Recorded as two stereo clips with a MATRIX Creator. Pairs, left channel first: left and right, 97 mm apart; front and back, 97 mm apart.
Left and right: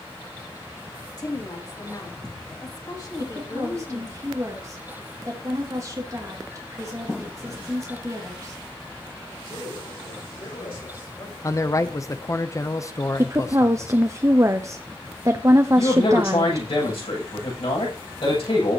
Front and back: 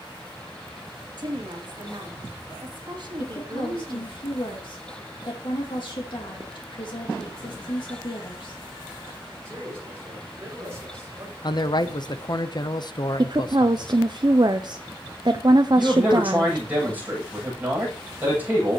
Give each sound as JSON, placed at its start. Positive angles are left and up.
{"t": 1.2, "sound": "a woman speaking", "azimuth_deg": 140, "distance_m": 3.0}
{"t": 3.2, "sound": "a woman speaking", "azimuth_deg": -30, "distance_m": 2.5}
{"t": 9.4, "sound": "a man speaking", "azimuth_deg": 120, "distance_m": 6.0}
{"t": 11.4, "sound": "a man speaking", "azimuth_deg": 35, "distance_m": 0.8}
{"t": 13.2, "sound": "a woman speaking", "azimuth_deg": -145, "distance_m": 0.6}
{"t": 15.8, "sound": "a man speaking", "azimuth_deg": 110, "distance_m": 8.5}